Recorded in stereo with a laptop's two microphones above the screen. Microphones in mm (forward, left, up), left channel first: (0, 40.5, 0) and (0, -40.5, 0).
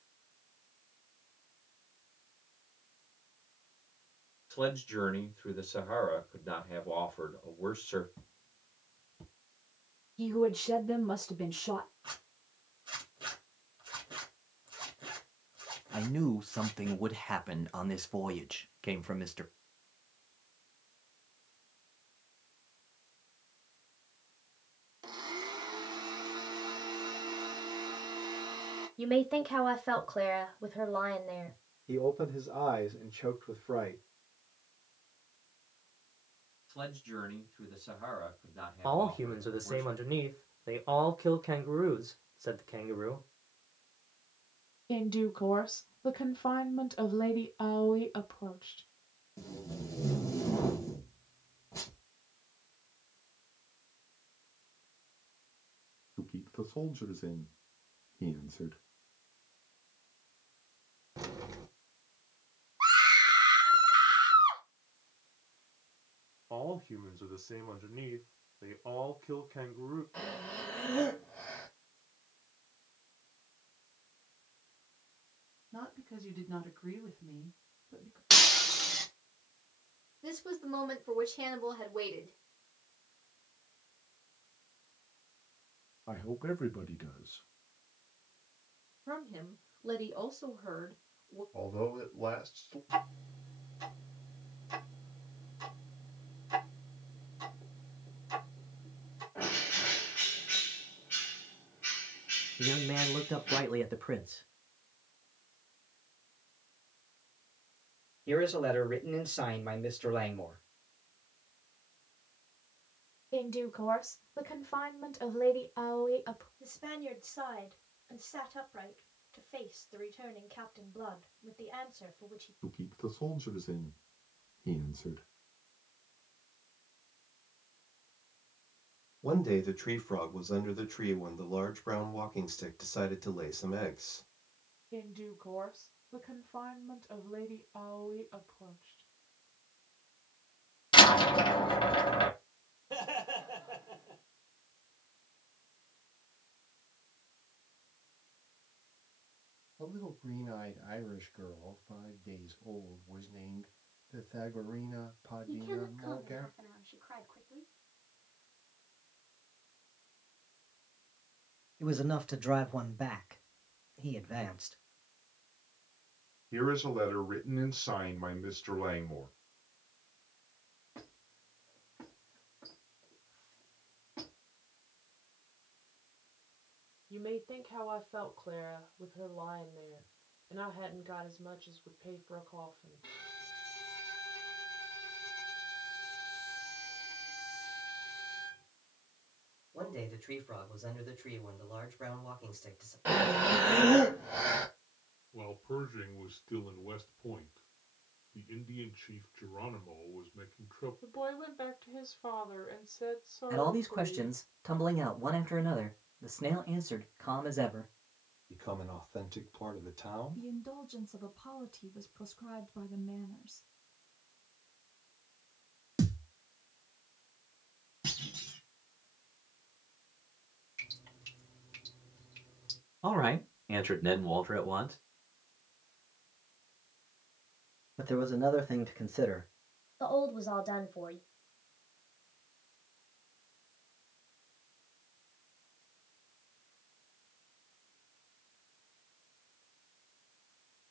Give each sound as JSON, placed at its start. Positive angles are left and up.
{"t": 4.5, "sound": "a man speaking", "side_deg": 20, "distance_m": 1.0}
{"t": 8.2, "sound": "footsteps", "side_deg": 15, "distance_m": 1.2}
{"t": 10.2, "sound": "a woman speaking", "side_deg": 0, "distance_m": 1.0}
{"t": 12.0, "sound": "a zipper", "side_deg": -80, "distance_m": 1.0}
{"t": 15.9, "sound": "a man speaking", "side_deg": -10, "distance_m": 0.5}
{"t": 25.0, "sound": "a blender", "side_deg": -65, "distance_m": 0.6}
{"t": 29.0, "sound": "a woman speaking", "side_deg": -5, "distance_m": 0.9}
{"t": 31.9, "sound": "a man speaking", "side_deg": -55, "distance_m": 1.6}
{"t": 36.7, "sound": "a man speaking", "side_deg": -10, "distance_m": 1.6}
{"t": 38.8, "sound": "a man speaking", "side_deg": -45, "distance_m": 0.7}
{"t": 44.9, "sound": "a woman speaking", "side_deg": 70, "distance_m": 0.7}
{"t": 49.4, "sound": "tape being pulled", "side_deg": 40, "distance_m": 0.7}
{"t": 56.2, "sound": "a man speaking", "side_deg": 25, "distance_m": 0.6}
{"t": 61.2, "sound": "keys jangling", "side_deg": -50, "distance_m": 0.6}
{"t": 62.8, "sound": "a scream", "side_deg": -60, "distance_m": 0.6}
{"t": 66.5, "sound": "a man speaking", "side_deg": -45, "distance_m": 0.7}
{"t": 70.1, "sound": "breathing", "side_deg": 20, "distance_m": 0.9}
{"t": 75.7, "sound": "a woman speaking", "side_deg": -20, "distance_m": 1.0}
{"t": 78.3, "sound": "breaking glass", "side_deg": 5, "distance_m": 0.6}
{"t": 80.2, "sound": "a woman speaking", "side_deg": -60, "distance_m": 1.3}
{"t": 86.1, "sound": "a man speaking", "side_deg": 30, "distance_m": 0.6}
{"t": 89.1, "sound": "a woman speaking", "side_deg": -45, "distance_m": 0.9}
{"t": 91.5, "sound": "a man speaking", "side_deg": -60, "distance_m": 2.0}
{"t": 92.9, "sound": "ticking", "side_deg": -50, "distance_m": 1.2}
{"t": 99.3, "sound": "a bird", "side_deg": 20, "distance_m": 1.2}
{"t": 102.6, "sound": "a man speaking", "side_deg": -20, "distance_m": 0.6}
{"t": 108.3, "sound": "a man speaking", "side_deg": -20, "distance_m": 2.0}
{"t": 113.3, "sound": "a woman speaking", "side_deg": 35, "distance_m": 0.7}
{"t": 116.6, "sound": "a woman speaking", "side_deg": -25, "distance_m": 1.4}
{"t": 122.6, "sound": "a man speaking", "side_deg": 65, "distance_m": 1.2}
{"t": 129.2, "sound": "a man speaking", "side_deg": 50, "distance_m": 1.1}
{"t": 134.9, "sound": "a woman speaking", "side_deg": -10, "distance_m": 0.8}
{"t": 140.9, "sound": "a door slam", "side_deg": 85, "distance_m": 0.6}
{"t": 142.9, "sound": "laughter", "side_deg": -50, "distance_m": 1.2}
{"t": 149.8, "sound": "a man speaking", "side_deg": -60, "distance_m": 1.3}
{"t": 155.5, "sound": "a woman speaking", "side_deg": -35, "distance_m": 1.8}
{"t": 161.8, "sound": "a man speaking", "side_deg": -15, "distance_m": 0.8}
{"t": 166.5, "sound": "a man speaking", "side_deg": -55, "distance_m": 1.2}
{"t": 170.9, "sound": "a squeak", "side_deg": -35, "distance_m": 1.6}
{"t": 177.1, "sound": "a woman speaking", "side_deg": -70, "distance_m": 0.8}
{"t": 183.0, "sound": "a violin", "side_deg": 65, "distance_m": 1.2}
{"t": 189.7, "sound": "a man speaking", "side_deg": -30, "distance_m": 1.8}
{"t": 193.1, "sound": "breathing", "side_deg": -25, "distance_m": 1.2}
{"t": 195.3, "sound": "a man speaking", "side_deg": 70, "distance_m": 0.9}
{"t": 201.0, "sound": "a woman speaking", "side_deg": 60, "distance_m": 1.0}
{"t": 203.5, "sound": "a man speaking", "side_deg": -35, "distance_m": 0.7}
{"t": 208.5, "sound": "a man speaking", "side_deg": -45, "distance_m": 1.0}
{"t": 210.3, "sound": "a woman speaking", "side_deg": 15, "distance_m": 1.2}
{"t": 216.0, "sound": "a thud", "side_deg": -50, "distance_m": 0.5}
{"t": 218.0, "sound": "a clunk", "side_deg": -70, "distance_m": 1.4}
{"t": 220.8, "sound": "dripping", "side_deg": -35, "distance_m": 1.9}
{"t": 223.0, "sound": "a man speaking", "side_deg": -25, "distance_m": 0.7}
{"t": 228.0, "sound": "a man speaking", "side_deg": -30, "distance_m": 0.6}
{"t": 230.0, "sound": "a woman speaking", "side_deg": 60, "distance_m": 1.2}